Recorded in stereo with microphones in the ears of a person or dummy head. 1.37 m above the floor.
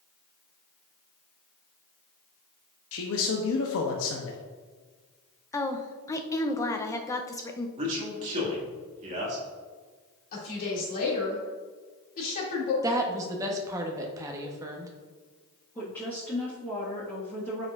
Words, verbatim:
She was so beautiful on Sunday. Oh, I am glad I have got this written. Ritual killing? he asked. A few days later, the shepherd boy. That was the best part of it, Patty affirmed. Put just enough water over the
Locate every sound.
2.9 s a man speaking: 70° left (ahead or behind), 0.8 m
5.5 s a woman speaking: 15° left (ahead or behind), 0.6 m
7.8 s a man speaking: 35° right (ahead or behind), 2 m
10.3 s a woman speaking: 45° left (ahead or behind), 2.5 m
12.8 s a woman speaking: 20° right (ahead or behind), 1.0 m
15.8 s a woman speaking: 15° left (ahead or behind), 1.7 m